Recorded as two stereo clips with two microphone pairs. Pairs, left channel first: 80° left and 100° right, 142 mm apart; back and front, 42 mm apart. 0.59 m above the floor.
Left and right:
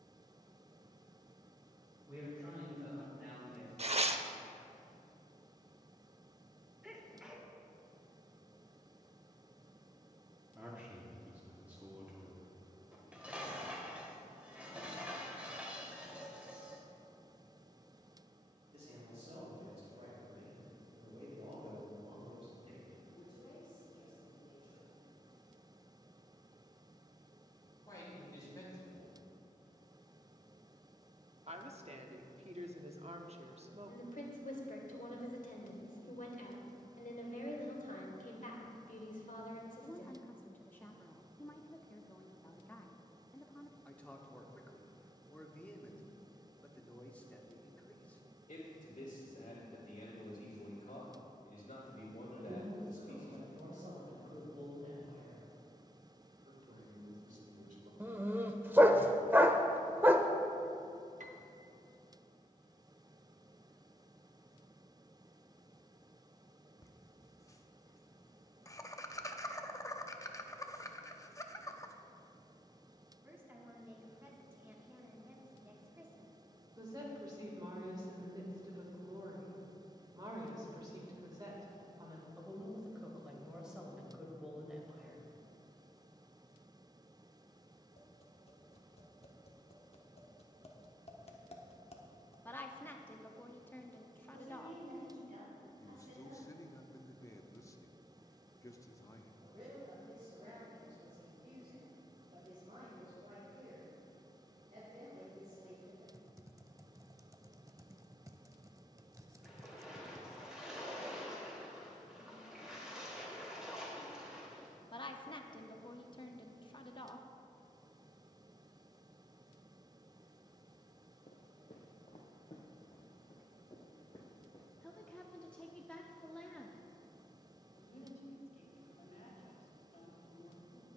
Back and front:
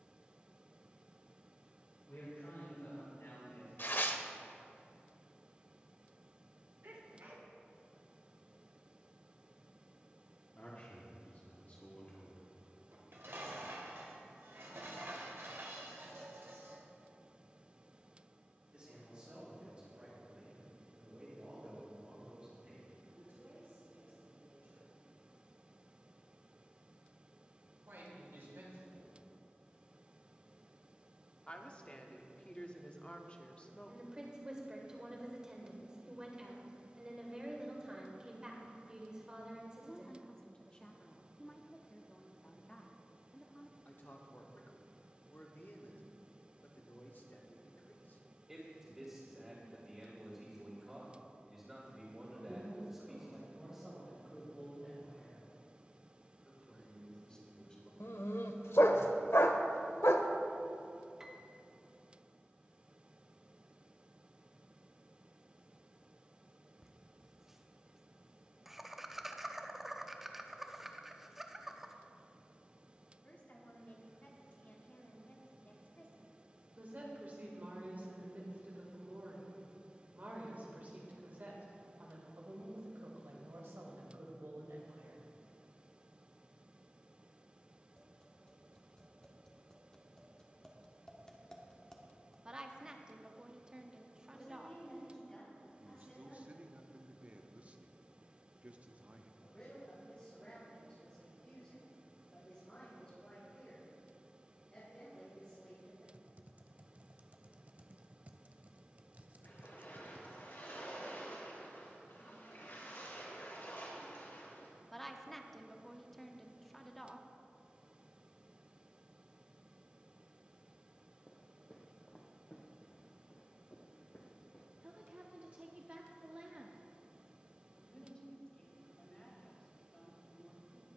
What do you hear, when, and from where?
2.1 s a man speaking: 175° right, 3 m; by 3.7 s straight behind, 5.5 m
3.8 s tearing paper: 145° right, 0.5 m
6.8 s a sneeze: 20° right, 1.8 m
10.6 s a man speaking: 175° right, 1.2 m
12.9 s dishes clattering: 20° right, 1.5 m
18.7 s a man speaking: 60° right, 3.5 m
23.1 s a woman speaking: 20° left, 3 m
27.9 s a man speaking: 15° left, 4 m
31.5 s a woman speaking: 120° right, 0.8 m
33.9 s a woman speaking: 70° left, 1.8 m
39.8 s a woman speaking: 130° left, 0.6 m
43.9 s a man speaking: 155° left, 1.1 m
48.5 s a man speaking: 70° left, 2.5 m
52.4 s a woman speaking: 85° right, 3.5 m
56.5 s a man speaking: 110° right, 2 m
58.0 s a dog barking: straight behind, 0.6 m
61.2 s a piano: 75° right, 0.7 m
66.8 s laughter: 65° left, 0.6 m
73.2 s a woman speaking: 170° right, 1.6 m
76.8 s a woman speaking: 45° right, 2 m
82.4 s a woman speaking: 15° right, 2 m
88.0 s tapping: 105° left, 1.0 m
92.5 s a woman speaking: 25° left, 0.7 m
94.3 s a woman speaking: 110° right, 3 m
95.8 s a man speaking: 25° left, 0.7 m
99.4 s a woman speaking: 130° right, 3.5 m
106.1 s typing on a keyboard: 40° right, 0.5 m
109.4 s a splash: 175° left, 3 m
114.9 s a woman speaking: 90° left, 0.7 m
121.3 s footsteps: 95° left, 1.5 m; by 124.7 s 150° left, 3 m
124.8 s a woman speaking: 5° left, 0.7 m
127.8 s a woman speaking: 115° left, 2.5 m